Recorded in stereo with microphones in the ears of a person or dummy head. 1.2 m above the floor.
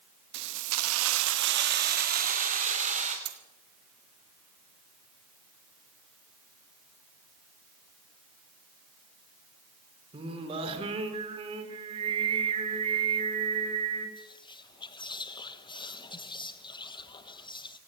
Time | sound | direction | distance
0.3 | keys jangling | 60° right (ahead or behind) | 1.2 m
3.2 | cutlery clinking | 55° right (ahead or behind) | 1.4 m
10.1 | singing | 30° right (ahead or behind) | 3 m
14.2 | whispering | 25° left (ahead or behind) | 1.2 m